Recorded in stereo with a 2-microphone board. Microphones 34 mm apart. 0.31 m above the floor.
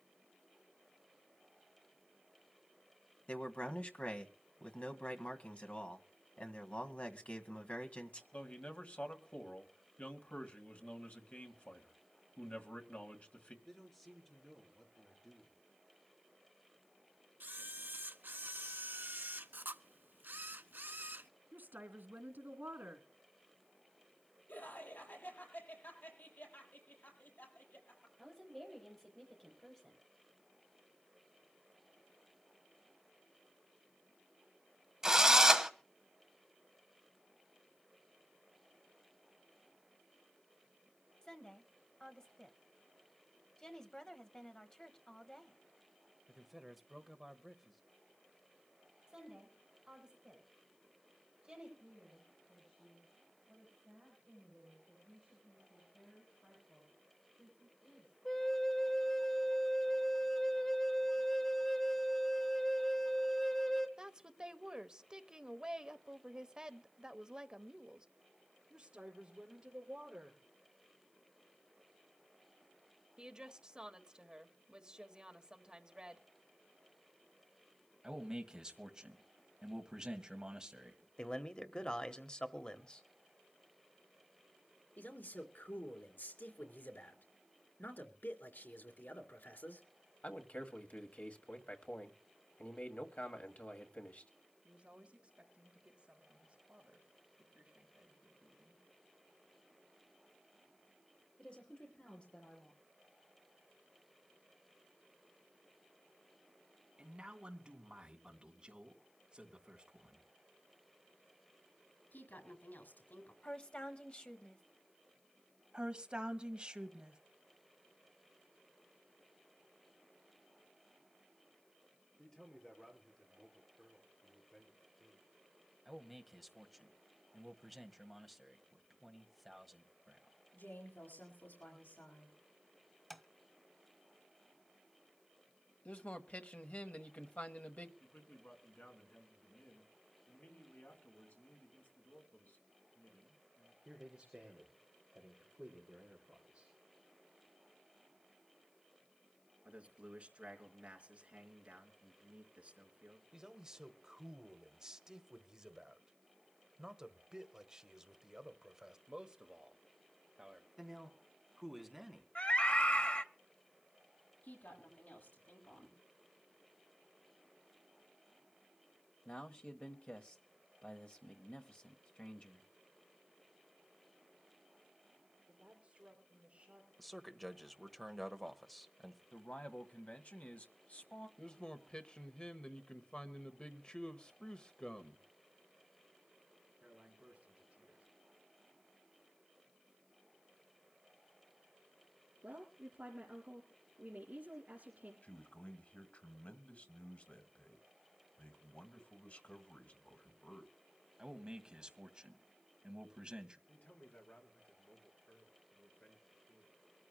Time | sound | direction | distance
3.3 | a man speaking | 40° left (ahead or behind) | 1.7 m
8.3 | a man speaking | 45° left (ahead or behind) | 2 m
13.7 | a man speaking | 10° left (ahead or behind) | 4 m
17.4 | a camera shutter | 85° right | 0.7 m
21.5 | a woman speaking | 70° right (ahead or behind) | 3 m
24.5 | laughter | 75° left (ahead or behind) | 9 m
28.2 | a woman speaking | 10° left (ahead or behind) | 8.5 m
35.0 | a drill | 20° right (ahead or behind) | 1.3 m
41.2 | a woman speaking | 20° left (ahead or behind) | 1.5 m
46.3 | a man speaking | 5° right (ahead or behind) | 1.1 m
49.1 | a woman speaking | 20° right (ahead or behind) | 9 m
51.8 | a woman speaking | 15° left (ahead or behind) | 9 m
58.2 | a flute | 10° left (ahead or behind) | 1.1 m
64.0 | a woman speaking | 25° right (ahead or behind) | 0.9 m
68.7 | a woman speaking | 25° right (ahead or behind) | 5.5 m
73.2 | a woman speaking | 25° right (ahead or behind) | 1.4 m
78.0 | a man speaking | 25° right (ahead or behind) | 1.7 m
81.2 | a man speaking | 25° left (ahead or behind) | 1.1 m
85.0 | a man speaking | 75° left (ahead or behind) | 3.5 m
90.2 | a man speaking | 50° left (ahead or behind) | 1.7 m
94.6 | a woman speaking | 30° right (ahead or behind) | 6.5 m
101.4 | a woman speaking | 35° left (ahead or behind) | 6.5 m
107.0 | a man speaking | 30° right (ahead or behind) | 3 m
112.1 | a woman speaking | 70° left (ahead or behind) | 4.5 m
113.4 | a woman speaking | 35° left (ahead or behind) | 1.9 m
115.7 | a woman speaking | 30° right (ahead or behind) | 1.5 m
122.2 | a man speaking | 20° left (ahead or behind) | 5.5 m
125.8 | a man speaking | centre (ahead or behind) | 1.4 m
130.5 | a woman speaking | 75° left (ahead or behind) | 7 m
133.1 | tapping | 5° left (ahead or behind) | 1.0 m
135.8 | a man speaking | 45° left (ahead or behind) | 1.2 m
138.0 | a man speaking | 60° left (ahead or behind) | 4 m
143.8 | a man speaking | 15° right (ahead or behind) | 6.5 m
149.7 | a man speaking | 40° right (ahead or behind) | 3.5 m
153.3 | a man speaking | 20° right (ahead or behind) | 1.1 m
159.1 | a man speaking | 25° right (ahead or behind) | 0.9 m
160.8 | a man speaking | 5° right (ahead or behind) | 3 m
162.3 | a scream | 40° left (ahead or behind) | 1.3 m
164.4 | a woman speaking | 70° left (ahead or behind) | 10 m
169.2 | a man speaking | 40° left (ahead or behind) | 1.1 m
175.5 | a woman speaking | 35° right (ahead or behind) | 6 m
177.0 | a man speaking | centre (ahead or behind) | 1.0 m
179.3 | a man speaking | 45° left (ahead or behind) | 1.5 m
181.4 | a man speaking | 25° left (ahead or behind) | 1.1 m
186.8 | a man speaking | 25° right (ahead or behind) | 4 m
192.4 | a woman speaking | 40° right (ahead or behind) | 4.5 m
195.2 | a man speaking | 45° left (ahead or behind) | 1.8 m
201.2 | a man speaking | 25° right (ahead or behind) | 1.8 m
203.7 | a man speaking | 50° left (ahead or behind) | 4.5 m